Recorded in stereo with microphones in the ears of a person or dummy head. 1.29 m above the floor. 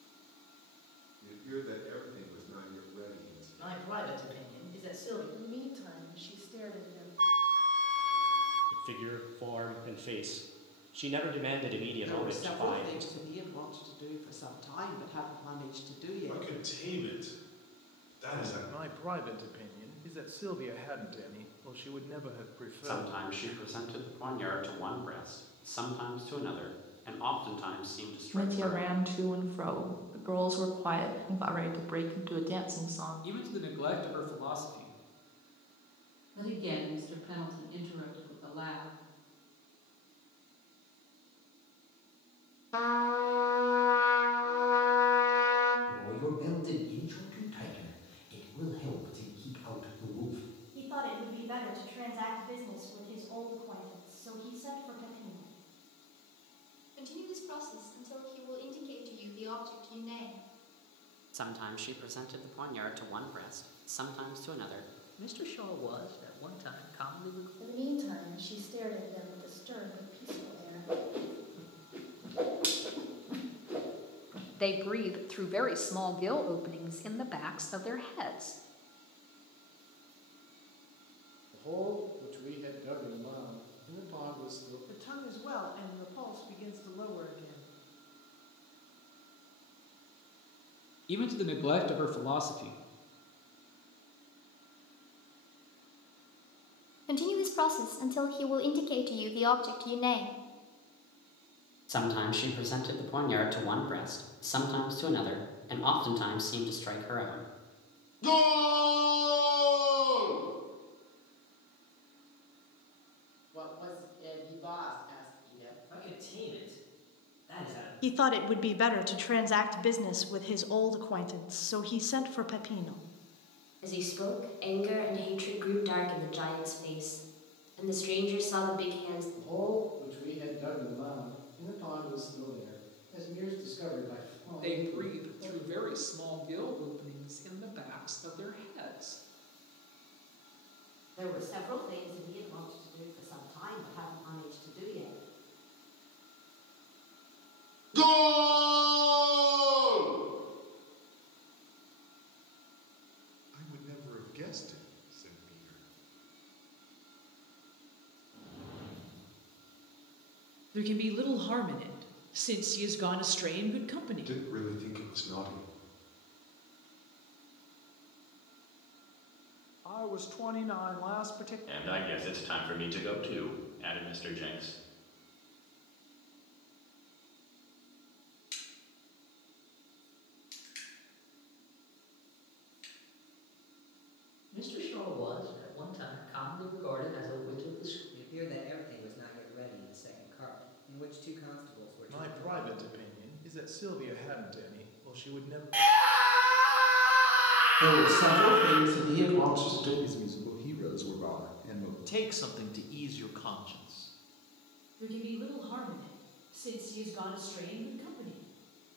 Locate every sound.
1.2 s a man speaking: 55° right (ahead or behind), 1.0 m
3.6 s a man speaking: 35° left (ahead or behind), 3 m
5.3 s a woman speaking: 5° right (ahead or behind), 1.5 m
7.2 s a flute: 35° right (ahead or behind), 0.6 m
8.7 s a man speaking: 25° right (ahead or behind), 0.5 m
12.1 s a woman speaking: 50° left (ahead or behind), 0.8 m
16.3 s a man speaking: 40° left (ahead or behind), 3 m
18.7 s a man speaking: 15° right (ahead or behind), 0.6 m
22.8 s a man speaking: 10° left (ahead or behind), 1.1 m
28.3 s a woman speaking: 10° right (ahead or behind), 0.7 m
33.2 s a man speaking: 65° left (ahead or behind), 1.0 m
36.4 s a woman speaking: 25° right (ahead or behind), 1.8 m
42.7 s a trumpet: 15° left (ahead or behind), 0.7 m
45.9 s a man speaking: 35° left (ahead or behind), 2 m
50.8 s a woman speaking: 15° right (ahead or behind), 1.5 m
57.0 s a woman speaking: 45° left (ahead or behind), 2.5 m
61.3 s a man speaking: 80° right, 0.6 m
65.2 s a man speaking: 80° left, 0.8 m
67.6 s a woman speaking: 25° right (ahead or behind), 1.5 m
70.3 s a whoosh: 5° right (ahead or behind), 0.7 m
74.6 s a woman speaking: 10° left (ahead or behind), 0.5 m
81.5 s a man speaking: 35° right (ahead or behind), 0.8 m
84.9 s a woman speaking: 50° left (ahead or behind), 0.8 m
91.1 s a man speaking: 35° left (ahead or behind), 0.5 m
97.1 s a woman speaking: 25° left (ahead or behind), 0.5 m
101.9 s a man speaking: 20° left (ahead or behind), 1.2 m
108.2 s a shout: 45° left (ahead or behind), 1.2 m
113.5 s a woman speaking: 25° left (ahead or behind), 2.5 m
115.9 s a man speaking: 20° left (ahead or behind), 2 m
118.0 s a woman speaking: 65° left (ahead or behind), 0.6 m
123.8 s a woman speaking: 75° left (ahead or behind), 1.5 m
129.3 s a man speaking: 15° left (ahead or behind), 3 m
134.6 s a woman speaking: 45° right (ahead or behind), 1.0 m
141.2 s a woman speaking: 10° right (ahead or behind), 2 m
147.9 s a shout: 55° right (ahead or behind), 1.0 m
153.5 s a man speaking: 50° right (ahead or behind), 1.1 m
158.3 s a whoosh: 10° left (ahead or behind), 1.8 m
160.7 s a woman speaking: 50° right (ahead or behind), 0.7 m
164.2 s a man speaking: 45° left (ahead or behind), 1.8 m
169.8 s a woman speaking: 40° left (ahead or behind), 0.5 m
171.7 s a man speaking: 10° left (ahead or behind), 1.7 m
178.5 s a crack: 45° left (ahead or behind), 3 m
184.5 s a man speaking: 45° left (ahead or behind), 2.5 m
188.1 s a man speaking: 50° left (ahead or behind), 0.9 m
192.1 s a man speaking: 35° right (ahead or behind), 0.7 m
195.7 s a scream: 10° right (ahead or behind), 1.2 m
197.8 s a woman speaking: 65° right (ahead or behind), 1.3 m
200.0 s a man speaking: 45° left (ahead or behind), 0.8 m
202.1 s a man speaking: 50° left (ahead or behind), 0.8 m
205.0 s a woman speaking: 25° right (ahead or behind), 1.4 m